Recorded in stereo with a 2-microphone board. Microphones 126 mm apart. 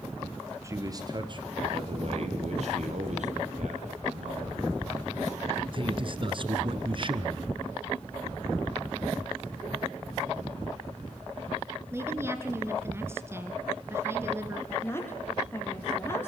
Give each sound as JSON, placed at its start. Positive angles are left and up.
{"t": 0.6, "sound": "a man speaking", "side_deg": -25, "distance_m": 3.0}
{"t": 5.7, "sound": "a man speaking", "side_deg": -45, "distance_m": 1.4}
{"t": 11.9, "sound": "a woman speaking", "side_deg": -20, "distance_m": 2.0}
{"t": 14.7, "sound": "a woman speaking", "side_deg": 20, "distance_m": 5.5}